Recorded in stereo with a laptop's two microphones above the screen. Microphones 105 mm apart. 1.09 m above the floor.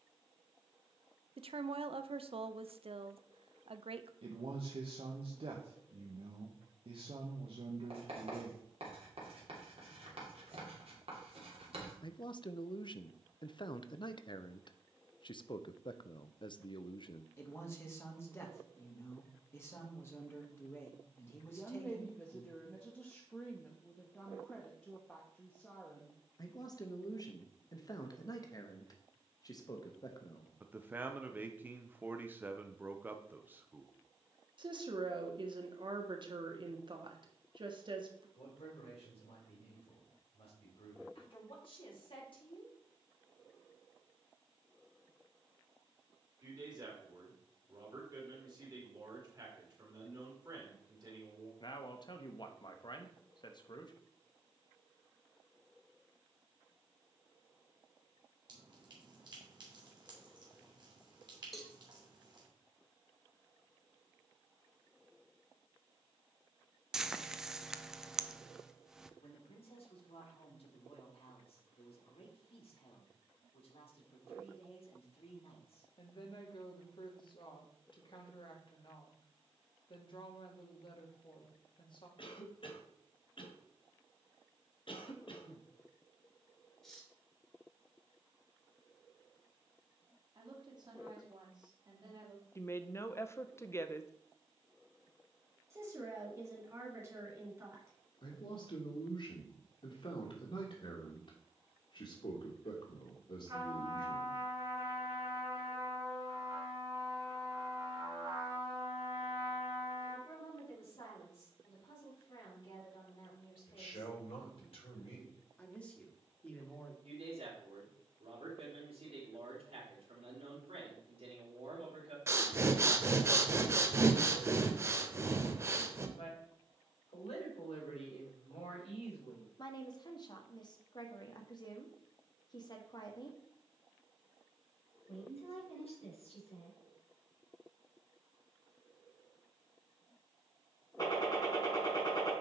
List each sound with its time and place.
1.4 s a woman speaking: 70° right (ahead or behind), 0.5 m
4.2 s a man speaking: 70° right (ahead or behind), 1.0 m
7.9 s writing: 80° right, 3 m
12.0 s a man speaking: 50° left (ahead or behind), 0.5 m
17.4 s a man speaking: 25° left (ahead or behind), 2.5 m
21.5 s a woman speaking: 5° left (ahead or behind), 0.9 m
26.4 s a man speaking: 40° left (ahead or behind), 0.8 m
30.6 s a man speaking: 20° right (ahead or behind), 0.6 m
34.6 s a woman speaking: 50° right (ahead or behind), 1.5 m
38.4 s a man speaking: 80° left, 3 m
41.1 s a woman speaking: 55° left (ahead or behind), 4 m
46.4 s a man speaking: 45° right (ahead or behind), 2.5 m
51.6 s a man speaking: 50° left (ahead or behind), 0.9 m
58.5 s dripping: 45° right (ahead or behind), 2.5 m
61.5 s a cowbell: centre (ahead or behind), 0.9 m
66.9 s frying: 5° right (ahead or behind), 0.6 m
69.2 s a man speaking: 70° left (ahead or behind), 3 m
76.0 s a woman speaking: 50° left (ahead or behind), 2 m
82.2 s a cough: 55° left (ahead or behind), 1.4 m
86.8 s cutlery clinking: 5° left (ahead or behind), 2 m
90.3 s a woman speaking: 45° right (ahead or behind), 2 m
92.5 s a woman speaking: 25° left (ahead or behind), 0.5 m
95.7 s a woman speaking: 30° right (ahead or behind), 2.5 m
98.2 s a man speaking: 60° left (ahead or behind), 1.2 m
103.5 s a trumpet: 40° right (ahead or behind), 3.5 m
110.2 s a woman speaking: 50° left (ahead or behind), 5 m
113.7 s a man speaking: 65° left (ahead or behind), 5 m
115.6 s a man speaking: 15° left (ahead or behind), 2.5 m
117.0 s a man speaking: 85° right, 3.5 m
122.3 s breathing: 25° right (ahead or behind), 1.0 m
126.2 s a man speaking: 85° left, 2.5 m
129.6 s a woman speaking: 45° left (ahead or behind), 1.6 m
135.1 s a woman speaking: 80° left, 4 m
141.0 s a gunshot: 40° left (ahead or behind), 4.5 m